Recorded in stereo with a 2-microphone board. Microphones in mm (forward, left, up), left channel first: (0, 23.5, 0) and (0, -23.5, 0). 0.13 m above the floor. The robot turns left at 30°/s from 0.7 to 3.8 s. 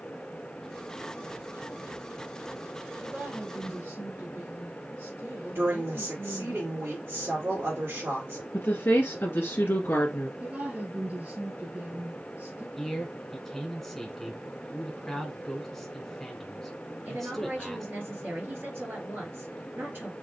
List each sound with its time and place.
3.0 s a woman speaking: 50° right (ahead or behind), 3.5 m; by 6.5 s 65° right (ahead or behind), 3.5 m
5.5 s a woman speaking: 60° right (ahead or behind), 3.5 m
8.5 s a woman speaking: 50° left (ahead or behind), 2 m
10.4 s a woman speaking: 35° right (ahead or behind), 2.5 m
12.8 s a man speaking: 5° left (ahead or behind), 1.3 m
17.1 s a woman speaking: 55° right (ahead or behind), 3 m